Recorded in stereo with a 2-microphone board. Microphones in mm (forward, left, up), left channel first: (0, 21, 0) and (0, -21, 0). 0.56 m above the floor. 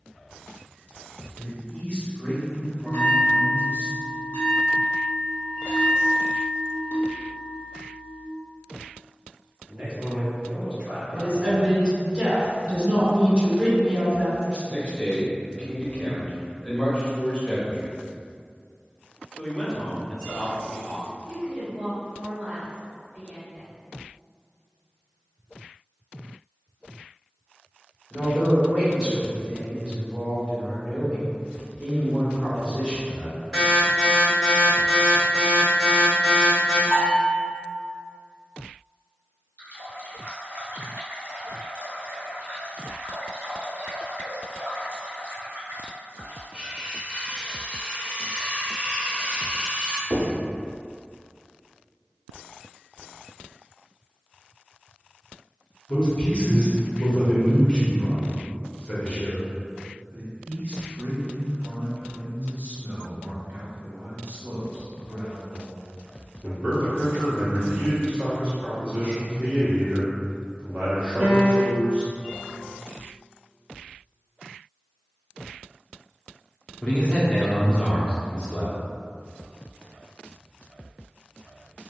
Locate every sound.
1.4 s a man speaking: 35° left (ahead or behind), 1.7 m; by 3.9 s 45° right (ahead or behind), 1.2 m
2.9 s a bell: 35° left (ahead or behind), 0.7 m
9.7 s a man speaking: 25° right (ahead or behind), 1.1 m
11.1 s a woman speaking: 20° right (ahead or behind), 1.5 m
14.7 s a man speaking: 30° left (ahead or behind), 0.9 m
19.4 s a man speaking: 20° left (ahead or behind), 0.8 m
21.3 s a woman speaking: 25° right (ahead or behind), 1.3 m
28.1 s a man speaking: 25° right (ahead or behind), 1.6 m
33.5 s an alarm: 5° left (ahead or behind), 1.8 m
36.9 s a bell: 20° right (ahead or behind), 1.3 m
39.6 s a running tap: 60° right (ahead or behind), 1.2 m
46.5 s cutlery clinking: 30° right (ahead or behind), 1.5 m
50.1 s writing: 20° right (ahead or behind), 1.5 m
55.9 s a man speaking: 25° left (ahead or behind), 1.1 m
60.1 s a man speaking: 30° right (ahead or behind), 0.9 m
66.4 s a man speaking: 25° right (ahead or behind), 1.5 m
71.2 s a piano: 30° right (ahead or behind), 1.4 m
76.8 s a man speaking: 25° left (ahead or behind), 0.8 m